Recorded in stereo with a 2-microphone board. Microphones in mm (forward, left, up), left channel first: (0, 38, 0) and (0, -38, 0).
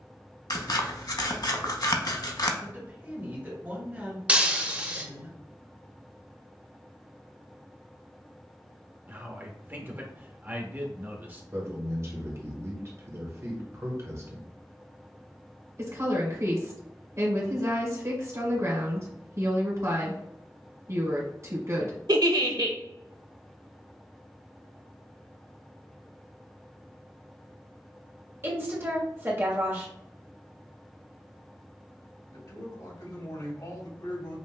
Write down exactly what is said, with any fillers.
But the penny that one man borrowed... Now I think of it, I did notice. Federal Mensheviki leaped to their feet, protesting. His color increased, and with his eyes fixed on the ground, he only replied, "You were too good." "Instanter," said Gavroche. At two o'clock in the morning, all the queer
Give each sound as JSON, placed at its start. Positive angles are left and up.
{"t": 0.5, "sound": "scissors", "side_deg": 60, "distance_m": 0.6}
{"t": 2.6, "sound": "a woman speaking", "side_deg": -25, "distance_m": 1.7}
{"t": 4.3, "sound": "breaking glass", "side_deg": -20, "distance_m": 0.6}
{"t": 9.1, "sound": "a man speaking", "side_deg": -25, "distance_m": 0.8}
{"t": 11.5, "sound": "a man speaking", "side_deg": -40, "distance_m": 1.4}
{"t": 15.8, "sound": "a woman speaking", "side_deg": -40, "distance_m": 1.3}
{"t": 22.1, "sound": "a giggle", "side_deg": -60, "distance_m": 0.6}
{"t": 28.4, "sound": "a woman speaking", "side_deg": -30, "distance_m": 1.2}
{"t": 32.3, "sound": "a man speaking", "side_deg": 60, "distance_m": 1.9}